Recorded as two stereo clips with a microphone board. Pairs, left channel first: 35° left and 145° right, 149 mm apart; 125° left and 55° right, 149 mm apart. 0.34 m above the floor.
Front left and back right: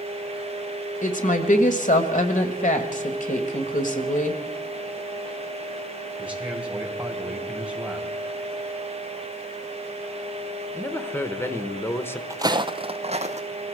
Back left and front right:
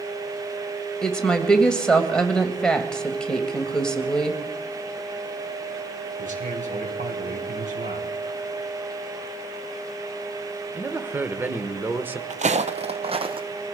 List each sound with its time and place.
1.0 s a woman speaking: 40° left, 1.5 m
6.2 s a man speaking: 65° right, 2.5 m
10.7 s a woman speaking: 5° right, 1.0 m
12.3 s footsteps: 80° right, 0.6 m; by 13.5 s 110° right, 1.2 m